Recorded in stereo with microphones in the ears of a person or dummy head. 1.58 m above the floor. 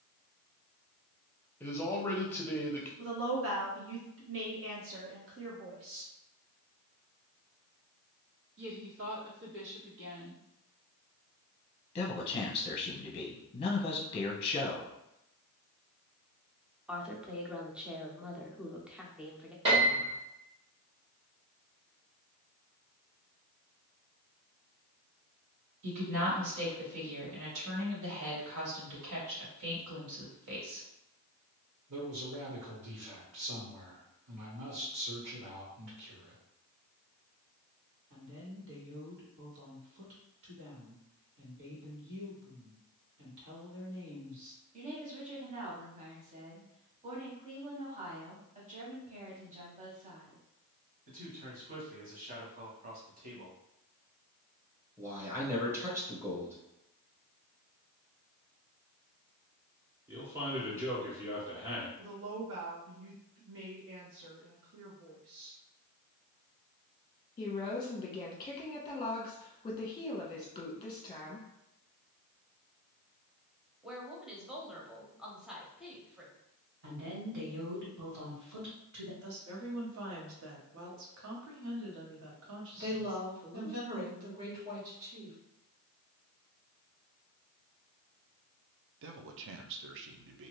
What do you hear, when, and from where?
1.6 s a man speaking: 5° left (ahead or behind), 0.8 m
3.0 s a woman speaking: 70° right (ahead or behind), 1.2 m
8.6 s a woman speaking: 70° right (ahead or behind), 1.4 m
11.9 s a man speaking: 25° left (ahead or behind), 0.7 m
16.9 s a woman speaking: centre (ahead or behind), 0.6 m
19.6 s a piano: 35° right (ahead or behind), 1.0 m
25.8 s a woman speaking: 75° right (ahead or behind), 1.6 m
31.9 s a man speaking: 60° right (ahead or behind), 1.5 m
38.1 s a woman speaking: 70° right (ahead or behind), 1.5 m
44.7 s a woman speaking: 30° right (ahead or behind), 1.1 m
51.1 s a man speaking: 35° right (ahead or behind), 1.2 m
55.0 s a man speaking: 20° right (ahead or behind), 1.3 m
60.1 s a man speaking: 20° right (ahead or behind), 1.1 m
62.0 s a woman speaking: 70° right (ahead or behind), 1.0 m
67.4 s a woman speaking: 20° left (ahead or behind), 1.0 m
73.8 s a woman speaking: centre (ahead or behind), 0.9 m
76.8 s a woman speaking: 50° right (ahead or behind), 1.6 m
79.2 s a woman speaking: 65° right (ahead or behind), 1.1 m
82.7 s a woman speaking: 55° right (ahead or behind), 1.7 m
89.0 s a man speaking: 70° right (ahead or behind), 0.6 m